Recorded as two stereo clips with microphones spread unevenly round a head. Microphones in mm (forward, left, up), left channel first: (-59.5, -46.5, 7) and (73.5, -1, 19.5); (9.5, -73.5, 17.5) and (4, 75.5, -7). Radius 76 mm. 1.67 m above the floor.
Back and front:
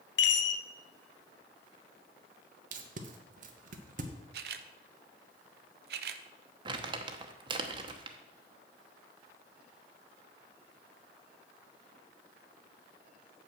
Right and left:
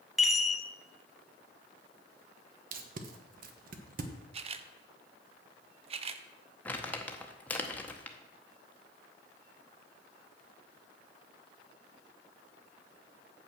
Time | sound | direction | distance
0.2 | a chime | 175° right | 0.9 m
2.7 | tape being pulled | 60° left | 0.9 m
4.3 | a camera shutter | 45° left | 0.6 m
6.7 | crumpling | 20° right | 0.8 m